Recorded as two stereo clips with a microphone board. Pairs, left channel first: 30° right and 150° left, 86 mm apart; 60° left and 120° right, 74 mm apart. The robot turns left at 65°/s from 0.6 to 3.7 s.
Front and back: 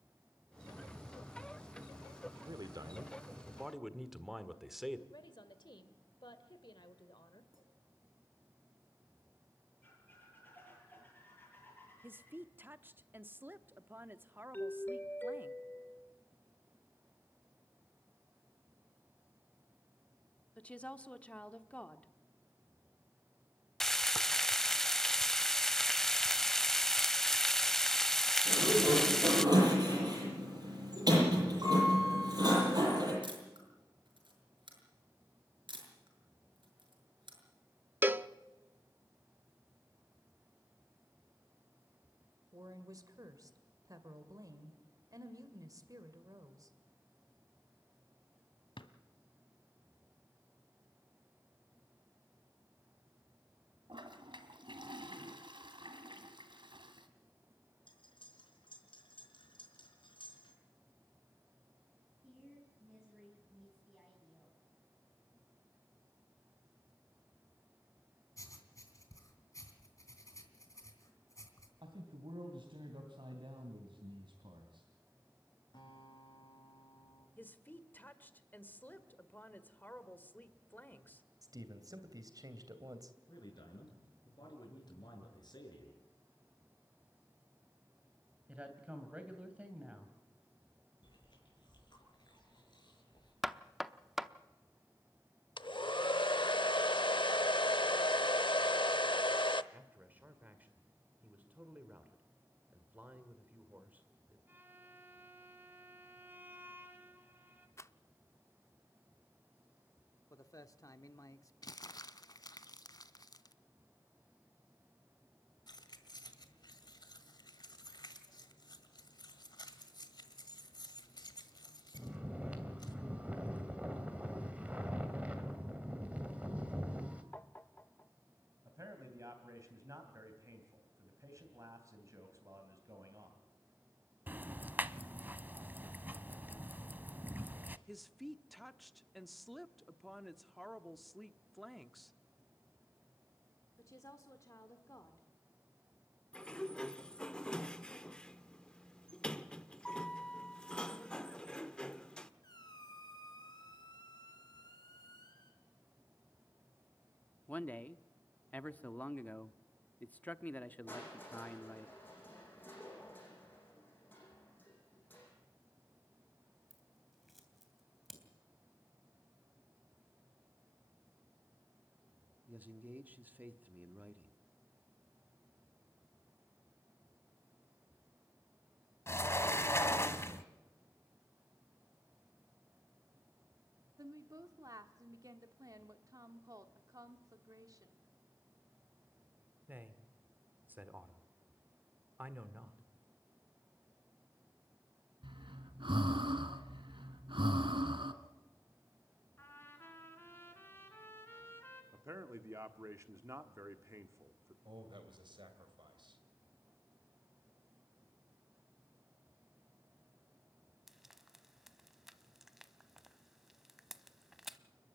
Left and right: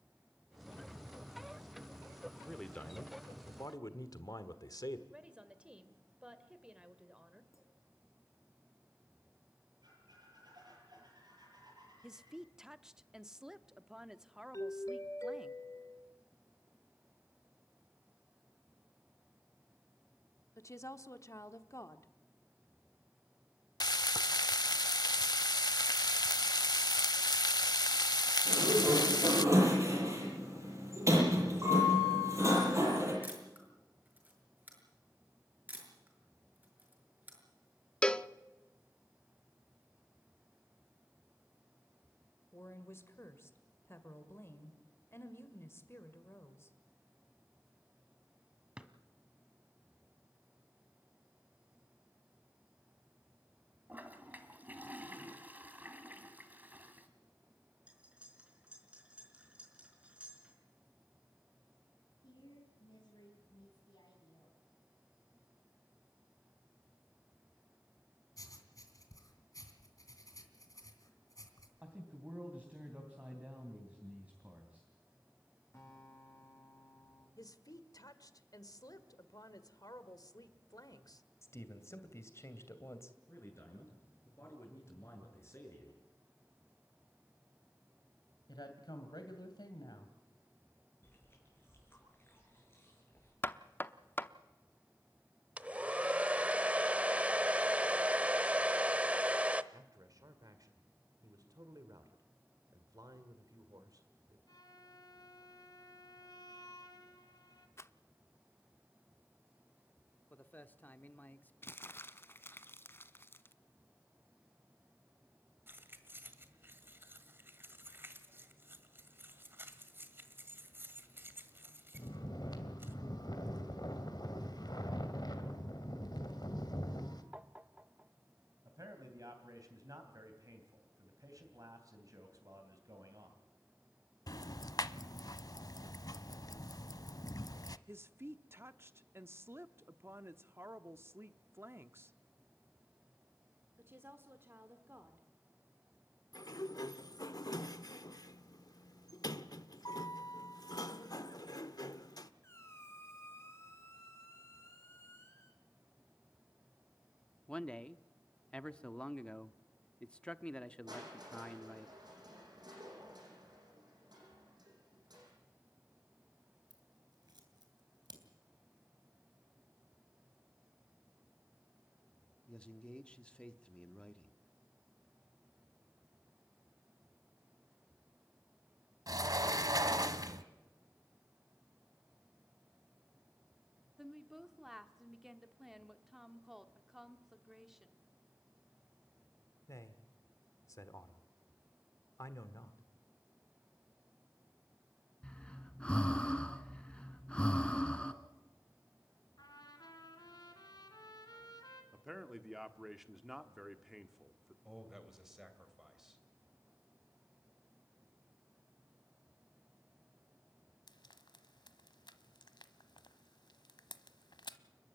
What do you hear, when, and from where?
2.5 s a man speaking: 145° left, 1.4 m; by 5.0 s 65° left, 1.4 m
5.1 s a woman speaking: 45° right, 2.0 m
7.5 s a clink: 105° left, 5 m
9.8 s a squeak: 100° right, 8.5 m
12.0 s a woman speaking: 165° left, 0.7 m
14.5 s a doorbell: 35° left, 2 m
20.6 s a woman speaking: 40° left, 1.1 m
23.8 s frying: 55° left, 0.5 m
28.4 s a sliding door: 170° right, 9 m
33.2 s a camera shutter: 175° left, 6.5 m
38.0 s a cowbell: 120° left, 0.7 m
42.5 s a woman speaking: 110° left, 1.9 m
48.8 s a drawer: 45° right, 1.3 m
53.9 s a toilet flushing: 170° left, 2 m
57.9 s cutlery clinking: 50° right, 4.5 m
62.2 s a woman speaking: 65° left, 4 m
68.4 s writing: 20° left, 3 m
71.8 s a man speaking: 170° left, 3 m
75.7 s a guitar: 5° left, 7 m
77.4 s a woman speaking: 35° left, 1.7 m
81.4 s a man speaking: 110° left, 2.5 m
83.3 s a man speaking: 5° left, 6.5 m
88.5 s a woman speaking: 75° left, 2.5 m
91.0 s chewing: straight ahead, 6 m
93.4 s knocking: 70° left, 0.8 m
95.6 s a hair dryer: 50° right, 0.7 m
99.7 s a man speaking: 145° right, 2.0 m
104.5 s a violin: 85° left, 1.9 m
107.8 s a rattle: 20° left, 0.5 m
110.3 s a man speaking: straight ahead, 1.1 m
111.6 s crumpling: 5° left, 0.8 m
115.7 s keys jangling: 65° right, 1.9 m
121.9 s snoring: 80° left, 2 m
127.3 s tapping: 75° right, 0.6 m
128.7 s a man speaking: 160° right, 3 m
134.3 s ticking: 85° left, 0.7 m
137.9 s a woman speaking: 120° right, 0.7 m
143.8 s a woman speaking: 70° right, 1.5 m
146.3 s a sliding door: 50° left, 0.9 m
152.4 s a squeak: 5° left, 2 m
157.5 s a man speaking: 10° left, 0.6 m
160.9 s crushing: 100° right, 8.5 m
166.7 s scissors: 120° right, 3 m
172.5 s a man speaking: 115° left, 0.9 m
179.1 s a sliding door: 90° right, 1.3 m
184.0 s a woman speaking: 155° left, 1.3 m
189.7 s a man speaking: 90° left, 1.4 m
195.2 s breathing: 135° left, 1.5 m
199.4 s a trumpet: 35° left, 2.5 m
201.9 s a man speaking: 155° left, 1.2 m
204.7 s a man speaking: 155° left, 3.5 m
210.9 s frying: 65° left, 1.0 m